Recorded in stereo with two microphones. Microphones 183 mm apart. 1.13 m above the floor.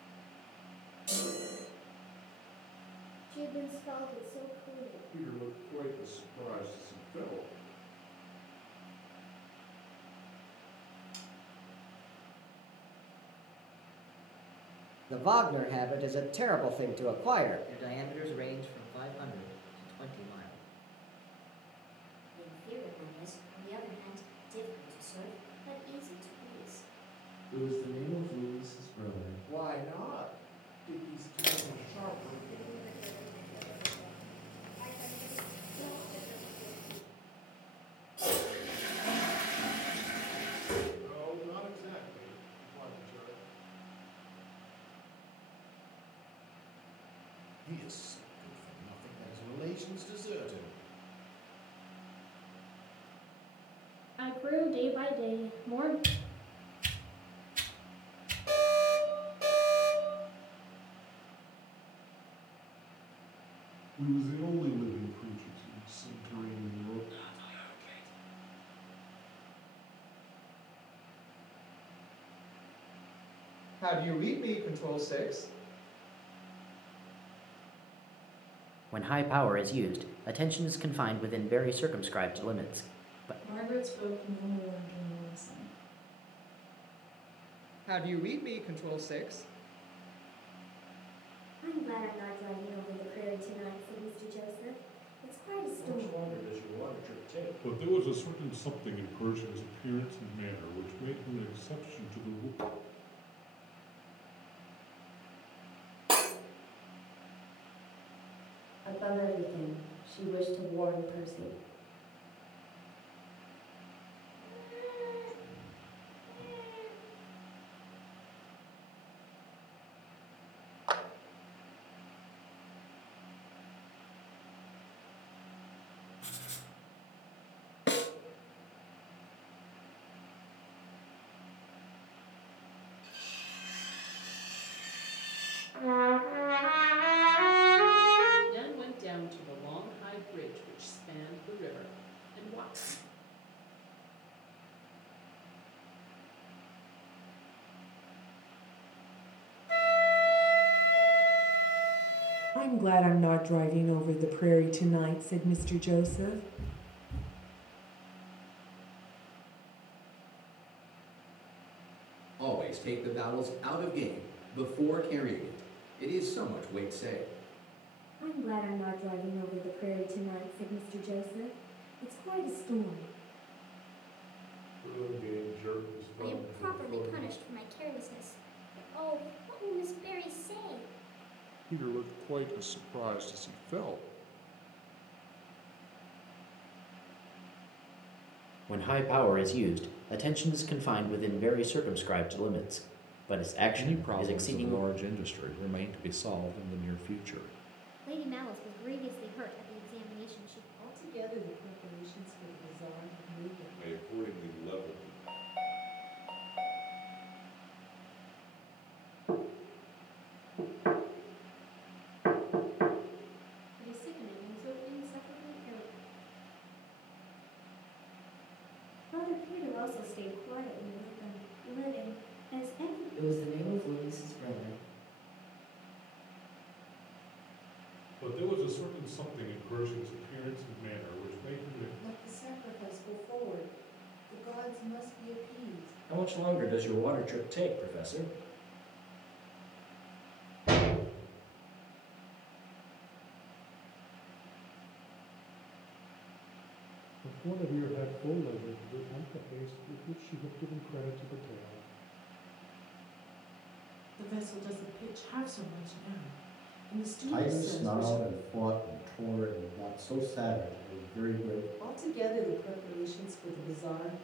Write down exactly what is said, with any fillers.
She had been scalded so clearly. Peter looked quite as surprised as he felt. The Wagner habit is a terrible thing to acquire. Their diameters range from five hundred to twenty miles. The inferior runners, on the other hand, difficult to serve, but easy to please. It was the name of Louis's brother. Why not? Dickie's too sharper. He is so good for nothing that his relations desert him. I grew day by day more. We was the only living creatures in the subterranean world. How do you read me, Control six? When high power is used, attention is confined within very circumscribed limits. But Margaret spoke no more during the lesson. How do you read me, Control six? I'm glad I'm not driving over the prairie tonight, said Mister Joseph. It's quite a storm. How much longer does your water trip take? But there was a certain something in Pershing's appearance and manner which made him an exception to the rule. Above everything, she wished to warn Percy. I'm glad I'm not driving over the prairie tonight, said Mister Joseph. Always take the vowels out of game before carrying it. It is so much weight saved. I'm glad I'm not driving over the prairie tonight, said Mister Joseph. It's quite a storm. I am properly punished for my carelessness. Oh, what will Miss Barry say? Peter looked quite as surprised as he felt. When high power is used, attention is confined within very circumscribed limits, but its action is exceeding of large industry remain to be solved in the near future. Lady Malice was grievously hurt at the examination she... Altogether, the preparations for the bazaar have moved. I accordingly leveled them. Also stayed quietly with them, living as every... It was the name of Louis's brother. But there was a certain something in Pershing's appearance and manner which made him... Let the sacrifice go forward. The gods must be appeased. How much longer does your water trip take, Professor? One of you had full leverage with the haste with which she had given credit to the tale. The vessel doesn't pitch half so much now. And the steward says... Titan snarled and fought and tore and got so savage it was very great. Altogether, the preparations for the bazaar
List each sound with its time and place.
1.1 s a chime: 45° right (ahead or behind), 3 m
3.3 s a woman speaking: 40° left (ahead or behind), 2 m
5.1 s a man speaking: 55° left (ahead or behind), 2.5 m
11.1 s sawing: 55° right (ahead or behind), 2 m
15.1 s a man speaking: 30° right (ahead or behind), 0.6 m
17.7 s a man speaking: 70° left (ahead or behind), 1.3 m
22.3 s a woman speaking: 55° right (ahead or behind), 2.5 m
27.5 s a man speaking: 50° left (ahead or behind), 1.3 m
29.5 s a woman speaking: 55° left (ahead or behind), 2.5 m
31.4 s dishes clattering: 50° left (ahead or behind), 0.6 m
38.2 s a toilet flushing: 45° left (ahead or behind), 1.9 m
41.0 s a man speaking: 55° right (ahead or behind), 2.0 m
47.6 s a man speaking: 50° right (ahead or behind), 1.3 m
54.2 s a woman speaking: 35° right (ahead or behind), 1.7 m
56.0 s a whoosh: 50° right (ahead or behind), 0.8 m
58.5 s an alarm: 60° right (ahead or behind), 3 m
64.0 s a man speaking: 20° right (ahead or behind), 2.5 m
67.1 s whispering: 65° left (ahead or behind), 2.5 m
73.8 s a woman speaking: 20° left (ahead or behind), 1.7 m
78.9 s a man speaking: 10° right (ahead or behind), 0.6 m
83.4 s a woman speaking: 75° left (ahead or behind), 3.5 m
87.9 s a woman speaking: 70° right (ahead or behind), 0.6 m
91.6 s a woman speaking: 80° right, 3 m
95.8 s a man speaking: 75° right (ahead or behind), 2 m
97.6 s a man speaking: 40° left (ahead or behind), 1.2 m
102.6 s a thud: 40° left (ahead or behind), 1.8 m
106.1 s breaking glass: 30° right (ahead or behind), 1.9 m
108.8 s a woman speaking: 35° left (ahead or behind), 3.5 m
114.3 s a cat meowing: 65° right (ahead or behind), 3 m
120.9 s a clap: 25° right (ahead or behind), 0.5 m
126.2 s writing: 40° left (ahead or behind), 1.2 m
127.9 s a snare drum: 85° left, 0.5 m
133.0 s cutlery clinking: 80° left, 3.5 m
135.7 s a trumpet: 60° right (ahead or behind), 1.7 m
138.5 s a woman speaking: 80° left, 2.5 m
142.7 s tape being pulled: 15° right (ahead or behind), 1.2 m
149.7 s a flute: 75° left (ahead or behind), 1.0 m
152.6 s a woman speaking: 45° left (ahead or behind), 0.7 m
155.6 s footsteps: 10° right (ahead or behind), 1.9 m; by 157.3 s 45° left (ahead or behind), 1.8 m
162.4 s a man speaking: 70° right (ahead or behind), 1.9 m
168.2 s a woman speaking: 55° right (ahead or behind), 3.5 m
174.8 s a man speaking: 60° right (ahead or behind), 3.5 m
176.2 s a woman speaking: 60° right (ahead or behind), 1.1 m
181.7 s a man speaking: 35° right (ahead or behind), 0.5 m
188.7 s a man speaking: 40° left (ahead or behind), 0.8 m
193.8 s a man speaking: 45° right (ahead or behind), 0.6 m
198.1 s a woman speaking: 10° right (ahead or behind), 0.7 m
200.8 s a woman speaking: 45° right (ahead or behind), 3.5 m
203.8 s a man speaking: 85° left, 3 m
205.3 s a chime: 10° right (ahead or behind), 0.8 m
209.3 s knocking: 75° right (ahead or behind), 1.2 m
213.8 s a woman speaking: 75° right (ahead or behind), 2.5 m
219.1 s a woman speaking: 40° left (ahead or behind), 2.5 m
223.2 s a man speaking: 65° left (ahead or behind), 2.5 m
228.2 s a man speaking: 50° left (ahead or behind), 3.5 m
232.0 s a woman speaking: 50° left (ahead or behind), 3.5 m
236.1 s a man speaking: 85° right, 1.7 m
240.7 s a door slam: 55° right (ahead or behind), 3 m
247.2 s a man speaking: 35° left (ahead or behind), 0.6 m
254.2 s a woman speaking: 20° right (ahead or behind), 2.0 m
257.3 s a man speaking: 20° right (ahead or behind), 2 m
261.8 s a woman speaking: 20° left (ahead or behind), 2.5 m